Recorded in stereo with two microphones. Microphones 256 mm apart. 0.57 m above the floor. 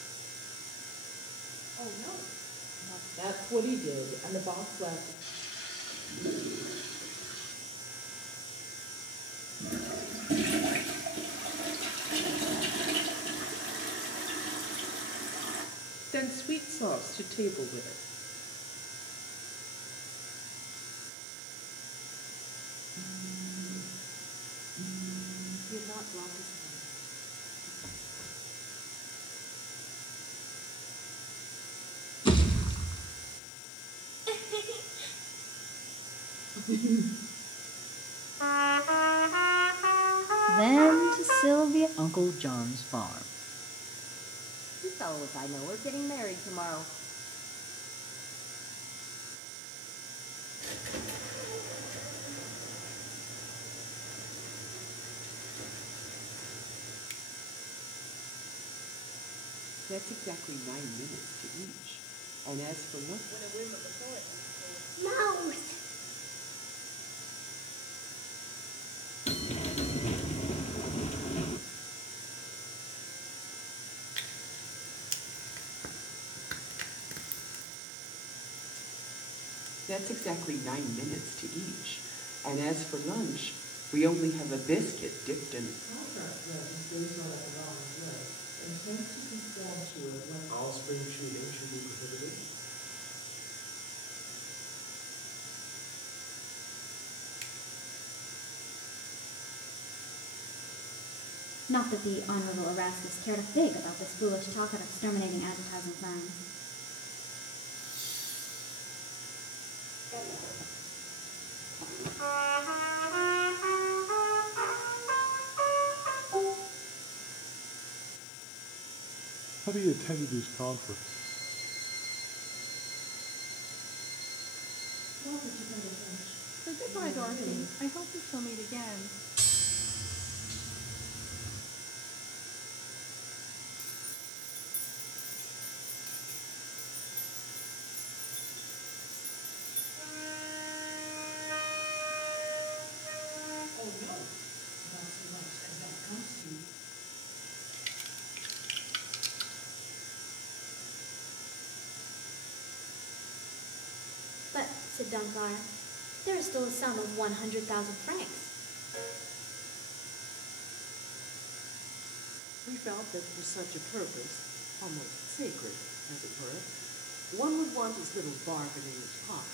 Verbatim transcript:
Oh, no. That's what he did, and the box left. Then sweet sauce to table with it. He had not dropped his phone. Then to Sylvia Uncle John's farm. You fellows I know are getting married tomorrow. That's exactly nine minutes to each. And as for what? When a whim of the forest. Mouse! That's exactly nine minutes to each. And as for lunch, we only have a biscuit dipped in. Contract reference based on economic rent and tends to conform to it when all spring shooting should be prohibited. Not that the Honorable Erastus cared a fig about this foolish talk of exterminating advertising signs. How do you attend his conference? So goodbye, Dorothy. I hope we shall meet again. But, said Dunfire, there is still a sum of one hundred thousand francs. We felt that for such a purpose, almost sacred, as it were, one would want as little bargaining as possible.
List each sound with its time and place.
1.8 s a woman speaking: 55° right (ahead or behind), 3 m; by 3.1 s 40° right (ahead or behind), 3 m
3.2 s a woman speaking: 25° right (ahead or behind), 1.7 m
5.2 s a toilet flushing: 65° right (ahead or behind), 4 m
9.6 s a toilet flushing: 55° right (ahead or behind), 2.5 m
16.1 s a woman speaking: 40° left (ahead or behind), 1.3 m
22.9 s a phone buzzing: 80° right, 5.5 m
25.7 s a woman speaking: 20° right (ahead or behind), 3.5 m
27.8 s a squeak: 5° right (ahead or behind), 2.5 m
32.2 s a pop: 20° left (ahead or behind), 1.6 m
34.3 s a giggle: 20° right (ahead or behind), 3 m
36.6 s a giggle: 55° right (ahead or behind), 1.2 m
38.4 s a trumpet: 70° left (ahead or behind), 1.1 m
40.5 s a woman speaking: 5° right (ahead or behind), 0.6 m
42.0 s a man speaking: 5° left (ahead or behind), 0.6 m
44.8 s a woman speaking: 15° left (ahead or behind), 0.7 m
50.6 s a squeak: 55° right (ahead or behind), 1.3 m
57.1 s a finger snap: 55° left (ahead or behind), 1.1 m
59.9 s a woman speaking: 25° right (ahead or behind), 1.2 m
63.3 s a woman speaking: 35° right (ahead or behind), 2 m
65.0 s a child speaking: 60° right (ahead or behind), 1.2 m
69.3 s a bell: 25° left (ahead or behind), 0.7 m
74.2 s tearing paper: 55° right (ahead or behind), 1.4 m
79.9 s a woman speaking: 5° left (ahead or behind), 2 m
85.8 s a woman speaking: 45° left (ahead or behind), 6.5 m
90.5 s a man speaking: 60° left (ahead or behind), 4.5 m
97.4 s a finger snap: 65° right (ahead or behind), 1.7 m
101.7 s a woman speaking: 45° left (ahead or behind), 0.9 m
107.7 s laughter: 20° right (ahead or behind), 5 m
110.1 s a drawer: 35° right (ahead or behind), 2.5 m
112.2 s a trumpet: 75° right (ahead or behind), 4 m
116.3 s dishes clattering: 15° right (ahead or behind), 2.5 m
119.7 s a man speaking: 5° left (ahead or behind), 0.7 m
121.1 s a violin: 85° right, 6 m
125.2 s a woman speaking: 25° right (ahead or behind), 7.5 m
126.7 s a woman speaking: 10° left (ahead or behind), 0.8 m
129.4 s a chime: 80° right, 8.5 m
133.8 s keys jangling: 20° left (ahead or behind), 8 m
140.0 s a flute: 15° right (ahead or behind), 2.0 m
143.8 s a woman speaking: 40° right (ahead or behind), 4.5 m
147.7 s a crack: 55° right (ahead or behind), 1.0 m
154.5 s a woman speaking: 40° right (ahead or behind), 1.9 m
158.9 s a piano: 75° right (ahead or behind), 4 m
162.7 s a woman speaking: 45° right (ahead or behind), 1.3 m